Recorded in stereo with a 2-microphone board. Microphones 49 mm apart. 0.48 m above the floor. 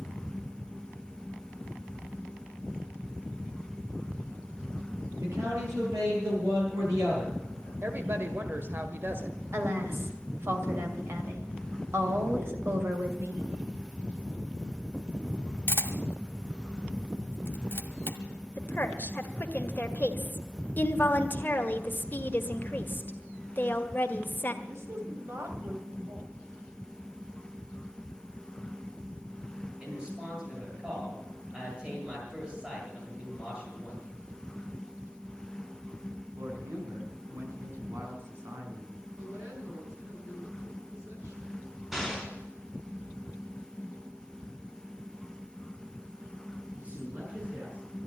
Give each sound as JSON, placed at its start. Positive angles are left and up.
{"t": 5.2, "sound": "a man speaking", "side_deg": -85, "distance_m": 9.0}
{"t": 7.8, "sound": "a woman speaking", "side_deg": -45, "distance_m": 1.4}
{"t": 9.5, "sound": "a woman speaking", "side_deg": -55, "distance_m": 2.5}
{"t": 15.7, "sound": "a camera shutter", "side_deg": 50, "distance_m": 1.7}
{"t": 18.6, "sound": "a woman speaking", "side_deg": 40, "distance_m": 1.7}
{"t": 24.6, "sound": "a woman speaking", "side_deg": -60, "distance_m": 2.5}
{"t": 29.8, "sound": "a man speaking", "side_deg": -25, "distance_m": 8.5}
{"t": 36.3, "sound": "a man speaking", "side_deg": -65, "distance_m": 4.0}
{"t": 39.2, "sound": "a woman speaking", "side_deg": -70, "distance_m": 7.0}
{"t": 41.9, "sound": "an explosion", "side_deg": -10, "distance_m": 3.0}
{"t": 46.8, "sound": "a man speaking", "side_deg": -35, "distance_m": 7.0}